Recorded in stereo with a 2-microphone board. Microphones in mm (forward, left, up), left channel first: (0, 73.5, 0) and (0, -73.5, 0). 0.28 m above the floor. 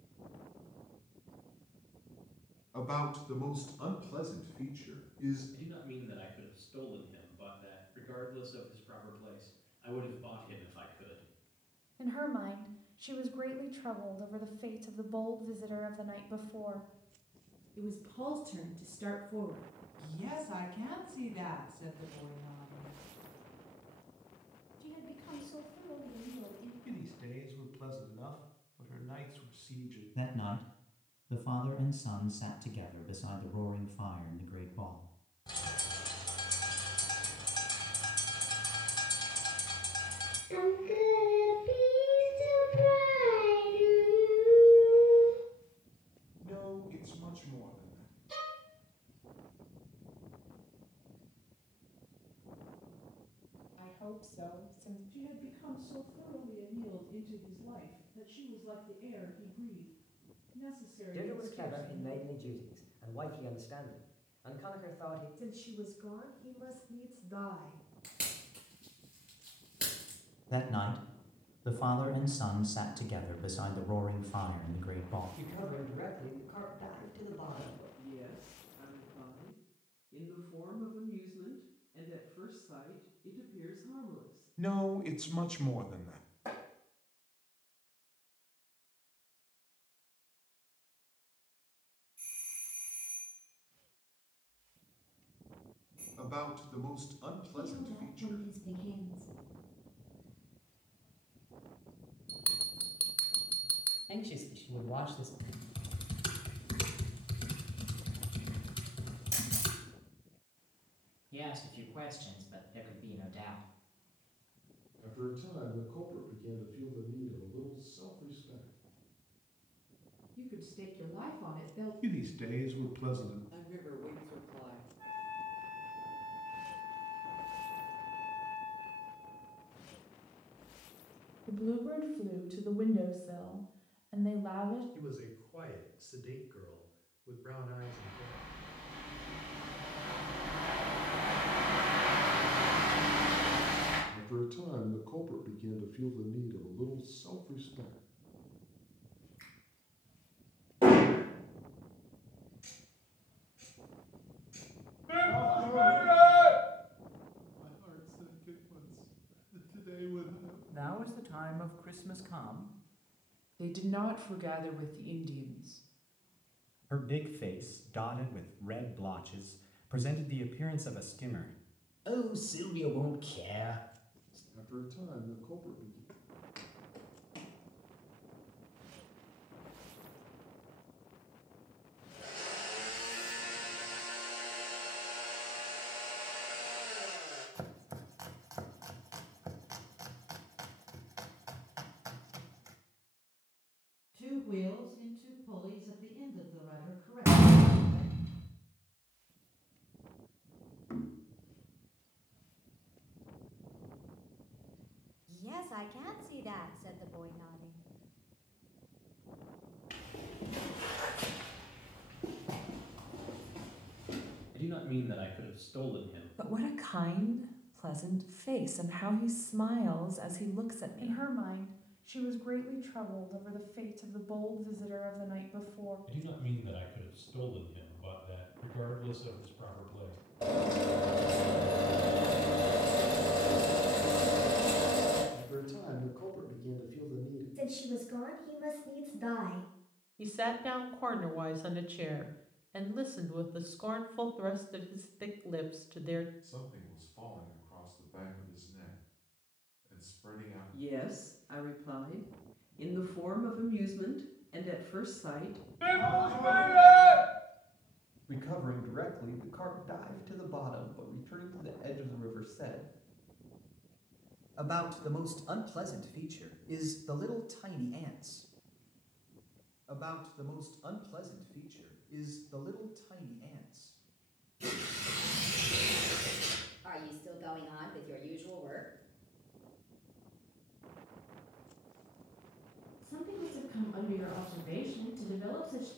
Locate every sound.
2.7 s a man speaking: 5° left (ahead or behind), 1.7 m; by 5.4 s 20° right (ahead or behind), 4 m
5.5 s a man speaking: 25° right (ahead or behind), 5 m
12.0 s a woman speaking: 30° right (ahead or behind), 1.0 m
17.8 s a woman speaking: 15° right (ahead or behind), 3.5 m
20.0 s a woman speaking: 30° right (ahead or behind), 2.5 m
24.8 s a woman speaking: 30° left (ahead or behind), 2 m
26.9 s a man speaking: 5° left (ahead or behind), 2.5 m
30.1 s a man speaking: 55° left (ahead or behind), 1.5 m
35.5 s a bird: 30° left (ahead or behind), 1.3 m
40.5 s singing: 70° left (ahead or behind), 2.5 m
46.4 s a man speaking: 45° right (ahead or behind), 5 m
48.3 s a violin: centre (ahead or behind), 3.5 m
53.8 s a woman speaking: 45° left (ahead or behind), 1.6 m
55.1 s a woman speaking: 50° right (ahead or behind), 3.5 m
61.1 s a man speaking: 20° left (ahead or behind), 1.5 m
65.4 s a woman speaking: 20° right (ahead or behind), 3 m
68.0 s a pop: 10° right (ahead or behind), 4.5 m
70.5 s a man speaking: 30° left (ahead or behind), 1.3 m
75.4 s a man speaking: 50° left (ahead or behind), 2.5 m
78.0 s a woman speaking: 25° right (ahead or behind), 3 m
84.6 s a man speaking: 5° left (ahead or behind), 0.9 m
86.5 s chopping: 20° right (ahead or behind), 4 m
92.2 s a doorbell: 40° right (ahead or behind), 4.5 m
96.2 s a man speaking: 5° right (ahead or behind), 1.7 m
97.6 s a woman speaking: centre (ahead or behind), 4 m
102.3 s a bell: 10° left (ahead or behind), 0.8 m
104.1 s a man speaking: 45° left (ahead or behind), 1.3 m
105.4 s typing on a keyboard: 35° left (ahead or behind), 1.0 m
109.3 s a camera shutter: 20° right (ahead or behind), 3 m
111.3 s a man speaking: 25° right (ahead or behind), 3.5 m
115.0 s a man speaking: 45° right (ahead or behind), 2.5 m
120.4 s a woman speaking: 40° right (ahead or behind), 2.5 m
122.0 s a man speaking: 60° right (ahead or behind), 2 m
123.5 s a man speaking: 20° right (ahead or behind), 5.5 m
125.0 s a flute: 30° right (ahead or behind), 3.5 m
131.5 s a woman speaking: 5° right (ahead or behind), 1.3 m
134.9 s a man speaking: 5° left (ahead or behind), 3.5 m
137.8 s a bird: 10° right (ahead or behind), 3.5 m
144.1 s a man speaking: 10° left (ahead or behind), 1.9 m
149.4 s a finger snap: 20° right (ahead or behind), 3.5 m
150.8 s hammering: 35° right (ahead or behind), 3.5 m
152.6 s ticking: 15° right (ahead or behind), 4.5 m
155.1 s a shout: 25° left (ahead or behind), 1.5 m
157.6 s a man speaking: 20° right (ahead or behind), 2 m
160.7 s a man speaking: 15° right (ahead or behind), 1.1 m
163.6 s a woman speaking: 30° right (ahead or behind), 1.1 m
166.9 s a man speaking: 15° left (ahead or behind), 1.0 m
172.1 s a man speaking: 30° left (ahead or behind), 1.1 m
174.5 s a man speaking: 25° right (ahead or behind), 2 m
176.1 s footsteps: 10° left (ahead or behind), 2.5 m; by 177.6 s 35° left (ahead or behind), 2 m
182.1 s a blender: 40° right (ahead or behind), 5.5 m
187.6 s chopping: 20° right (ahead or behind), 0.6 m
194.1 s a man speaking: 10° right (ahead or behind), 2.5 m
197.2 s a door slam: 15° right (ahead or behind), 1.4 m
200.9 s knocking: 20° left (ahead or behind), 1.2 m
205.3 s a woman speaking: 20° right (ahead or behind), 0.9 m
209.9 s footsteps: 60° left (ahead or behind), 2 m; by 214.4 s 45° right (ahead or behind), 4.5 m
214.5 s a man speaking: 20° right (ahead or behind), 1.8 m
216.4 s a woman speaking: 20° right (ahead or behind), 0.9 m
221.0 s a woman speaking: 20° right (ahead or behind), 1.5 m
226.1 s a man speaking: 45° left (ahead or behind), 3 m
230.4 s a drill: 30° left (ahead or behind), 2.5 m
235.3 s a man speaking: 25° left (ahead or behind), 2.5 m
237.6 s a woman speaking: 10° right (ahead or behind), 5 m
240.2 s a woman speaking: 10° right (ahead or behind), 1.0 m
246.4 s a man speaking: 20° left (ahead or behind), 2 m
250.7 s a woman speaking: 25° right (ahead or behind), 2.5 m
255.8 s a shout: 5° left (ahead or behind), 1.9 m
258.3 s a man speaking: 25° left (ahead or behind), 1.4 m
264.6 s a man speaking: 25° right (ahead or behind), 1.2 m
269.9 s a man speaking: 25° right (ahead or behind), 0.9 m
274.6 s tearing paper: 50° right (ahead or behind), 5.5 m
276.8 s a woman speaking: 15° right (ahead or behind), 4.5 m
283.0 s a woman speaking: 15° left (ahead or behind), 3 m